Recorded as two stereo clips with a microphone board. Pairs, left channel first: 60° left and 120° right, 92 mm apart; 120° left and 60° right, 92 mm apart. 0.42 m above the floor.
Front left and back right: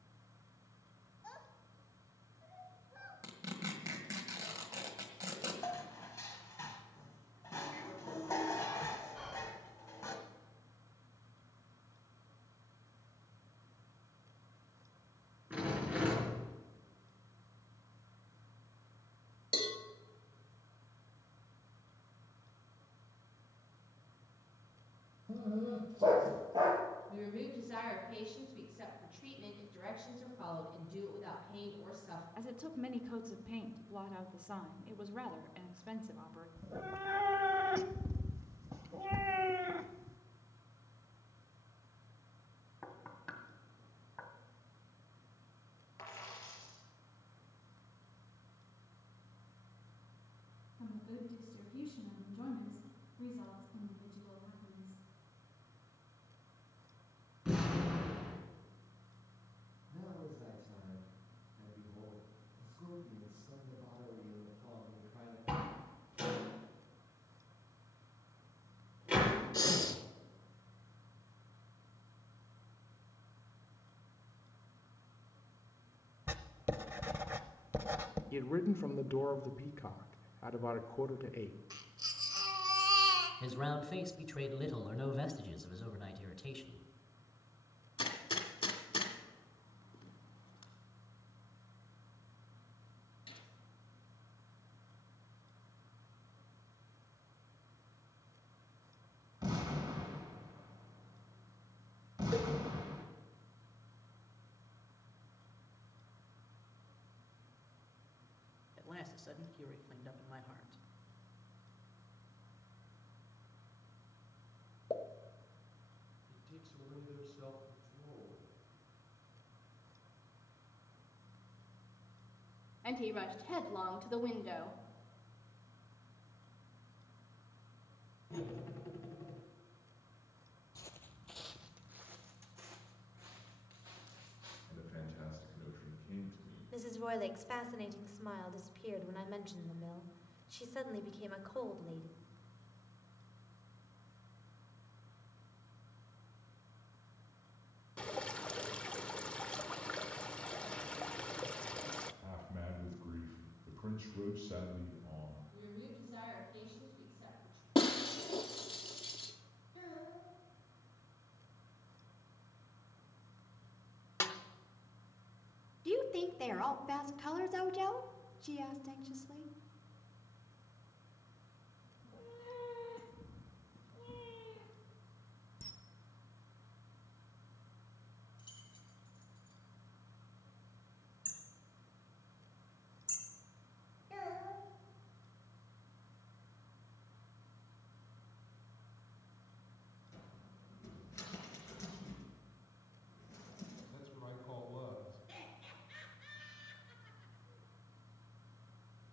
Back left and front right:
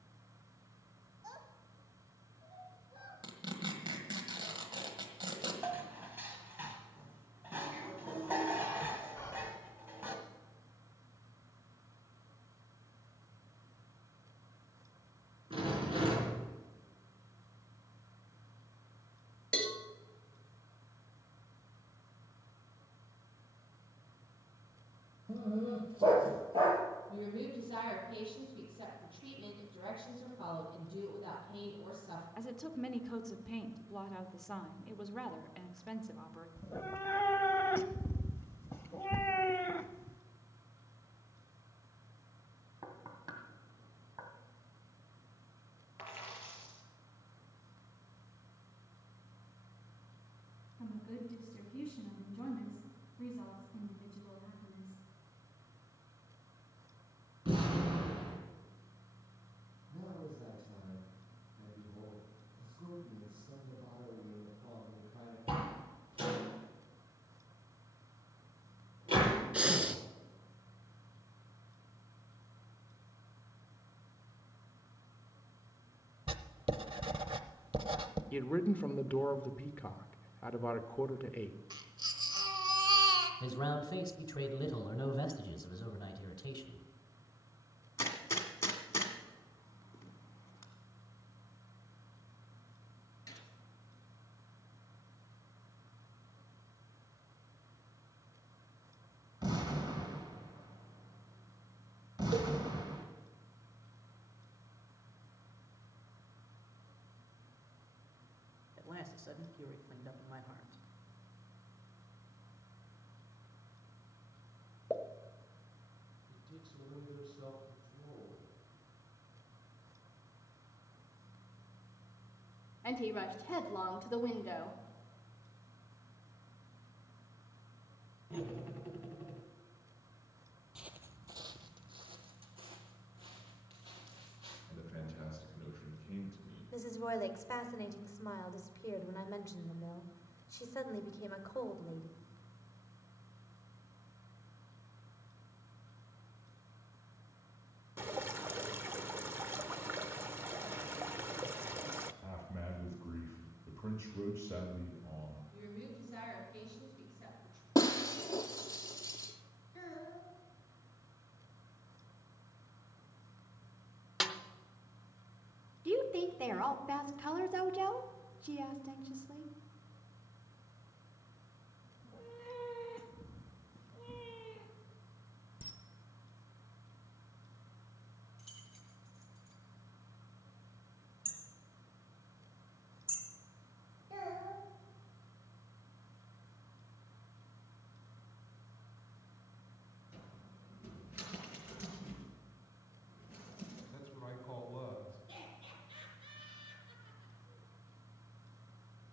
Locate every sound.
1.2 s a child speaking: 15° right, 1.8 m; by 3.1 s 55° right, 3.5 m
3.2 s tearing paper: 75° right, 1.8 m
5.6 s dishes clattering: 5° left, 1.8 m
9.2 s whispering: 160° left, 1.5 m
15.5 s a rattle: 50° right, 5 m
19.5 s a cowbell: 40° left, 2.5 m
25.3 s a dog barking: 85° right, 3 m
27.1 s a woman speaking: 45° right, 5 m
32.4 s a woman speaking: 160° right, 1.0 m
36.6 s a cat meowing: 175° right, 0.5 m
42.8 s knocking: 20° right, 1.8 m
46.0 s a dropped coin: 5° left, 3.5 m
50.8 s a woman speaking: 40° left, 2.5 m
57.5 s an explosion: 40° right, 4.5 m
59.9 s a man speaking: 55° right, 4 m
65.5 s a door slam: 45° right, 7 m
69.5 s breathing: 15° left, 1.0 m
76.3 s writing: 55° right, 0.6 m
78.3 s a man speaking: 70° left, 0.8 m
81.7 s a baby crying: 85° right, 1.1 m
83.4 s a man speaking: 145° left, 1.1 m
88.0 s a gunshot: 65° left, 1.6 m
93.3 s a gunshot: 70° left, 3 m
99.4 s an explosion: 90° right, 2 m
102.3 s a cowbell: 55° right, 1.9 m
108.8 s a man speaking: 30° right, 1.3 m
114.9 s a pop: 55° left, 1.0 m
116.3 s a man speaking: 30° right, 5 m
122.8 s a woman speaking: 110° left, 1.0 m
128.3 s cutlery clinking: 5° left, 2 m
130.8 s footsteps: 20° left, 0.6 m; by 134.6 s 75° right, 3 m
134.7 s a man speaking: 5° right, 4.5 m
136.7 s a woman speaking: 155° left, 1.0 m
148.0 s dripping: 10° right, 0.5 m
152.2 s a man speaking: 110° right, 1.8 m
155.5 s a woman speaking: 105° right, 7 m
157.8 s breaking glass: 70° left, 1.1 m
159.7 s a child speaking: 65° left, 3.5 m
164.2 s a snare drum: 25° left, 0.8 m
165.8 s a woman speaking: 20° right, 1.0 m
172.0 s a cat meowing: 40° left, 1.8 m
175.6 s a camera shutter: straight ahead, 1.3 m
178.4 s keys jangling: 35° left, 3.5 m
181.2 s hammering: 80° right, 2.5 m
184.1 s a child speaking: 35° right, 1.8 m
190.1 s a cupboard door: 5° left, 5.5 m
193.9 s a man speaking: 55° left, 3 m
195.3 s laughter: 35° right, 7 m